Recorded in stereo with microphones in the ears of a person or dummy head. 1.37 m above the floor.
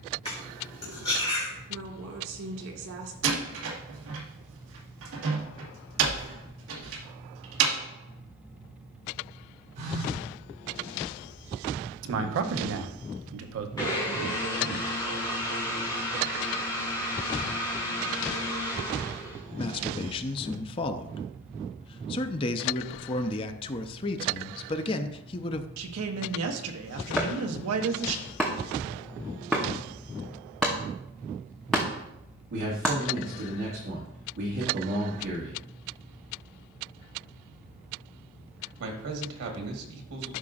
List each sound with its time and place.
0.2 s cutlery clinking: 30° left (ahead or behind), 2 m
1.7 s a woman speaking: 75° right (ahead or behind), 1.7 m
3.2 s a door slam: 65° right (ahead or behind), 1.4 m
9.8 s a phone buzzing: 40° right (ahead or behind), 2 m
12.0 s a man speaking: 70° right (ahead or behind), 0.8 m
13.8 s a blender: 25° left (ahead or behind), 2 m
19.6 s a man speaking: 25° left (ahead or behind), 0.5 m
25.8 s a woman speaking: 75° right (ahead or behind), 0.8 m
27.2 s chopping: 5° left (ahead or behind), 0.8 m
32.5 s a man speaking: 55° right (ahead or behind), 1.8 m
38.8 s a man speaking: 85° right, 1.5 m